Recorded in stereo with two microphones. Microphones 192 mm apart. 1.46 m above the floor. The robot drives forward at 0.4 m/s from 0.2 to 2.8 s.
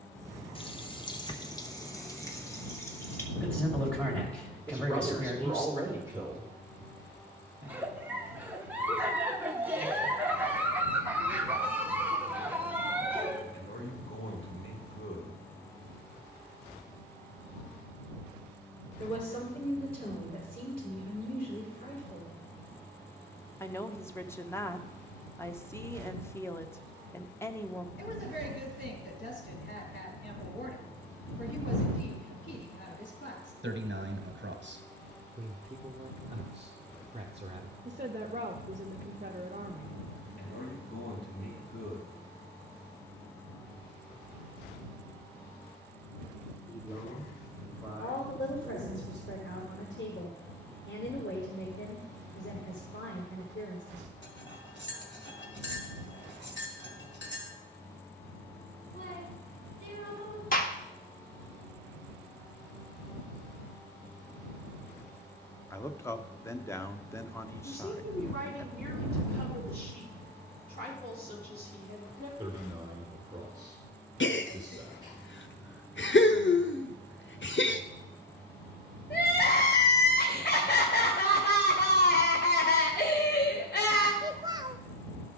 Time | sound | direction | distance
0.6 | a running tap | 30° left (ahead or behind) | 0.6 m
3.4 | a man speaking | 5° left (ahead or behind) | 3 m
4.7 | a woman speaking | 25° left (ahead or behind) | 4.5 m
7.6 | a giggle | 10° right (ahead or behind) | 0.8 m
13.5 | a man speaking | 80° left | 2.5 m
19.0 | a woman speaking | 55° left (ahead or behind) | 5.5 m
23.6 | a woman speaking | 15° left (ahead or behind) | 0.7 m
28.0 | a woman speaking | 80° left | 2.5 m
33.6 | a man speaking | 75° right (ahead or behind) | 1.0 m
35.4 | a man speaking | 30° right (ahead or behind) | 0.6 m
37.9 | a woman speaking | 40° right (ahead or behind) | 0.7 m
40.4 | a man speaking | 75° left (ahead or behind) | 4 m
46.7 | a man speaking | 15° left (ahead or behind) | 3.5 m
48.0 | a woman speaking | 75° left (ahead or behind) | 1.2 m
54.2 | cutlery clinking | 70° left (ahead or behind) | 1.7 m
58.9 | a woman speaking | 85° left | 4.5 m
60.5 | a gunshot | 50° left (ahead or behind) | 0.9 m
65.7 | a man speaking | 15° left (ahead or behind) | 0.7 m
67.6 | a woman speaking | 50° left (ahead or behind) | 3.5 m
72.4 | a man speaking | 20° right (ahead or behind) | 1.4 m
74.2 | a gasp | 75° left (ahead or behind) | 0.6 m
79.1 | crying | 60° left (ahead or behind) | 2 m
84.2 | a child speaking | 20° right (ahead or behind) | 0.6 m